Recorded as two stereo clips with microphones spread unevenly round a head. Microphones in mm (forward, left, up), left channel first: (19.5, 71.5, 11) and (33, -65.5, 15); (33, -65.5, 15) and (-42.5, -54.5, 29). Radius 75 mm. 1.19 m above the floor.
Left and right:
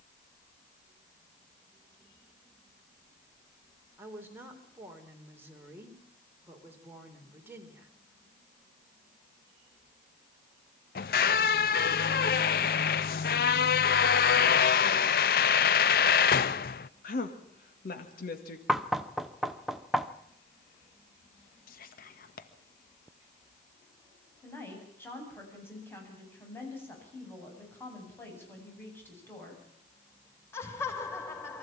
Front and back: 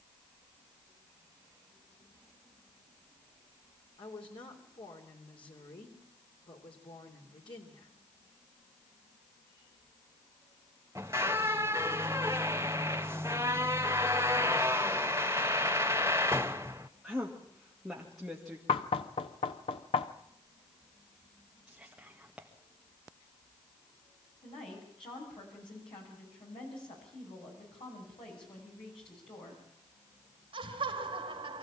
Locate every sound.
4.0 s a woman speaking: 10° right, 3 m
10.9 s a squeak: 110° left, 0.5 m
17.0 s a woman speaking: 80° left, 2 m
18.7 s knocking: straight ahead, 0.8 m
21.7 s whispering: 85° left, 1.8 m
24.4 s a woman speaking: 20° left, 8 m
30.5 s laughter: 170° left, 2.5 m